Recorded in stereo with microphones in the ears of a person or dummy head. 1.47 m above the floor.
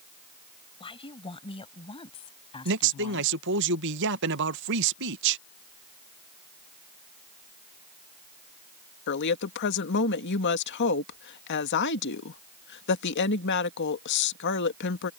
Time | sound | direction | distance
0.8 | a woman speaking | 25° left (ahead or behind) | ?
2.6 | a man speaking | 65° right (ahead or behind) | ?
9.1 | a woman speaking | 60° left (ahead or behind) | ?